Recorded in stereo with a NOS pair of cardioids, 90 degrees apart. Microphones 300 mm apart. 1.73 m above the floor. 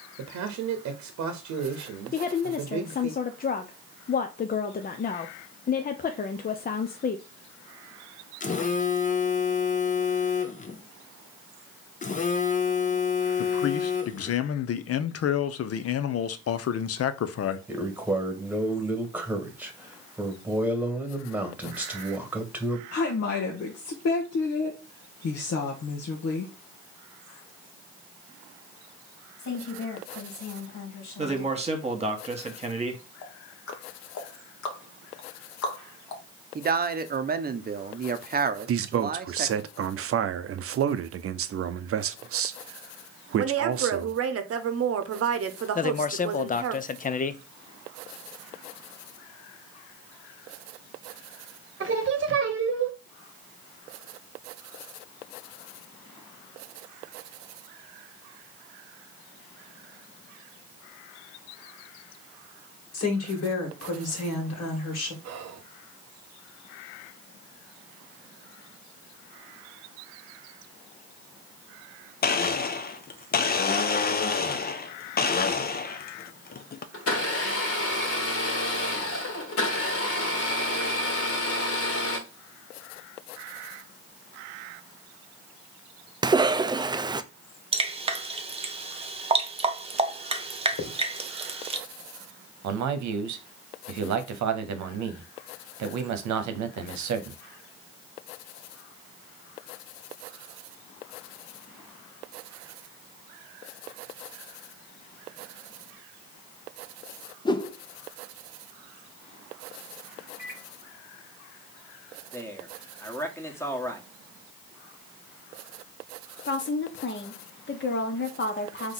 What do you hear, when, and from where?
0.2 s a man speaking: 70° right, 0.9 m
2.1 s a woman speaking: 30° left, 0.5 m
8.4 s a phone buzzing: 25° left, 0.7 m
13.4 s a man speaking: 50° left, 0.7 m
17.7 s a man speaking: 5° right, 1.7 m
22.9 s a woman speaking: 60° left, 1.1 m
29.4 s a woman speaking: 65° left, 2.5 m
31.2 s a man speaking: 20° right, 1.5 m
33.2 s ticking: 70° left, 1.3 m
36.5 s a man speaking: 30° right, 0.8 m
38.7 s a man speaking: 50° right, 0.6 m
43.4 s a woman speaking: 55° right, 0.9 m
45.8 s a man speaking: 30° left, 0.5 m
51.8 s singing: 40° right, 1.0 m
62.9 s a woman speaking: 60° left, 2.0 m
65.2 s whispering: 60° right, 0.9 m
72.2 s a blender: 30° left, 0.6 m
76.9 s a blender: 50° left, 1.6 m
86.2 s a cough: 15° right, 0.5 m
87.7 s dripping: 20° right, 0.8 m
90.8 s writing: 65° left, 2 m
92.6 s a man speaking: 70° right, 1.0 m
107.5 s a whoosh: 15° left, 0.7 m
110.4 s a microwave: 10° right, 1.5 m
112.3 s a man speaking: 10° left, 1.3 m
116.5 s a woman speaking: 40° left, 1.3 m